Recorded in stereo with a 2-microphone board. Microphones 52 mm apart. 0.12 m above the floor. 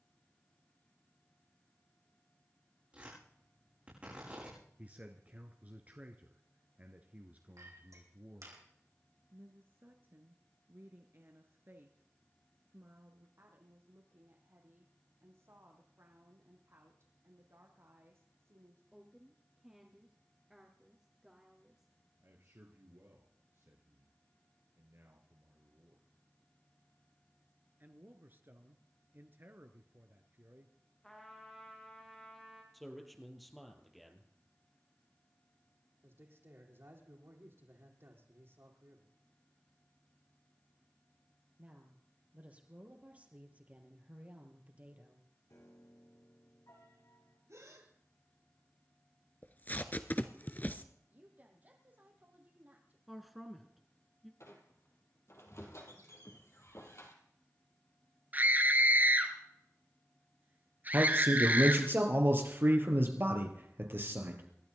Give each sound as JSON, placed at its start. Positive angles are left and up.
{"t": 2.9, "sound": "tearing paper", "side_deg": -20, "distance_m": 9.0}
{"t": 4.8, "sound": "a man speaking", "side_deg": -30, "distance_m": 1.2}
{"t": 7.6, "sound": "a clink", "side_deg": -70, "distance_m": 4.5}
{"t": 9.3, "sound": "a woman speaking", "side_deg": -40, "distance_m": 1.5}
{"t": 13.4, "sound": "a woman speaking", "side_deg": -50, "distance_m": 4.5}
{"t": 18.9, "sound": "a woman speaking", "side_deg": -10, "distance_m": 2.5}
{"t": 22.2, "sound": "a man speaking", "side_deg": -50, "distance_m": 2.0}
{"t": 27.8, "sound": "a man speaking", "side_deg": -40, "distance_m": 1.4}
{"t": 31.0, "sound": "a trumpet", "side_deg": 10, "distance_m": 4.0}
{"t": 32.7, "sound": "a man speaking", "side_deg": 0, "distance_m": 2.5}
{"t": 36.0, "sound": "a man speaking", "side_deg": -50, "distance_m": 4.5}
{"t": 41.6, "sound": "a woman speaking", "side_deg": -30, "distance_m": 3.0}
{"t": 45.5, "sound": "a piano", "side_deg": 80, "distance_m": 5.0}
{"t": 47.5, "sound": "a gasp", "side_deg": -65, "distance_m": 2.5}
{"t": 49.4, "sound": "tape being pulled", "side_deg": 35, "distance_m": 0.9}
{"t": 51.1, "sound": "a woman speaking", "side_deg": -30, "distance_m": 3.5}
{"t": 53.1, "sound": "a woman speaking", "side_deg": -5, "distance_m": 1.4}
{"t": 54.4, "sound": "a squeak", "side_deg": 55, "distance_m": 2.5}
{"t": 58.3, "sound": "a scream", "side_deg": -35, "distance_m": 2.0}
{"t": 60.9, "sound": "a man speaking", "side_deg": -40, "distance_m": 3.0}